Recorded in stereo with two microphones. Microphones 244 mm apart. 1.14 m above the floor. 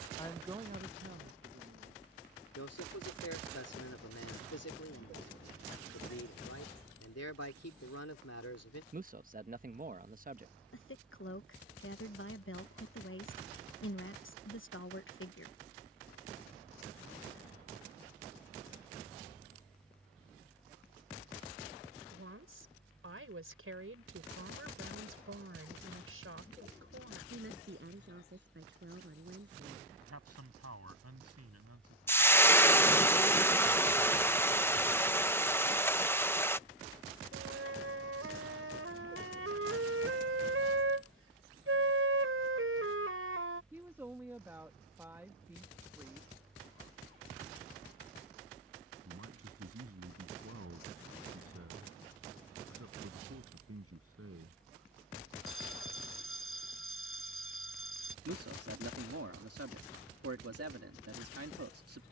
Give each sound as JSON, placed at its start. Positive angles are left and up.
{"t": 0.2, "sound": "a man speaking", "side_deg": 20}
{"t": 2.5, "sound": "a man speaking", "side_deg": 85}
{"t": 8.9, "sound": "a man speaking", "side_deg": -35}
{"t": 10.7, "sound": "a woman speaking", "side_deg": 55}
{"t": 22.1, "sound": "a woman speaking", "side_deg": -60}
{"t": 27.3, "sound": "a woman speaking", "side_deg": -50}
{"t": 30.1, "sound": "a man speaking", "side_deg": -80}
{"t": 32.1, "sound": "frying", "side_deg": 10}
{"t": 37.3, "sound": "a flute", "side_deg": -65}
{"t": 43.7, "sound": "a woman speaking", "side_deg": -10}
{"t": 49.0, "sound": "a man speaking", "side_deg": -70}
{"t": 55.5, "sound": "a bell", "side_deg": -60}
{"t": 58.2, "sound": "a man speaking", "side_deg": -75}